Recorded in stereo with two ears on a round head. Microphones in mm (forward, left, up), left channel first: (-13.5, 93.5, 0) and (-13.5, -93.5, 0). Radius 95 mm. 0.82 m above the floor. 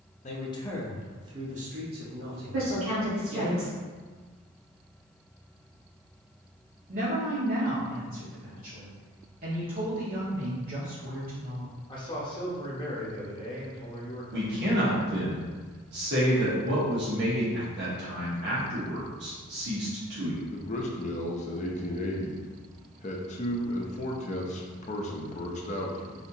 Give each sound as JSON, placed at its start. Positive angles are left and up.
{"t": 0.2, "sound": "a man speaking", "side_deg": 35, "distance_m": 0.8}
{"t": 2.5, "sound": "a woman speaking", "side_deg": -65, "distance_m": 1.4}
{"t": 6.9, "sound": "a woman speaking", "side_deg": -45, "distance_m": 1.4}
{"t": 11.9, "sound": "a man speaking", "side_deg": 20, "distance_m": 0.9}
{"t": 14.3, "sound": "a man speaking", "side_deg": -55, "distance_m": 1.1}
{"t": 20.5, "sound": "a man speaking", "side_deg": 35, "distance_m": 0.6}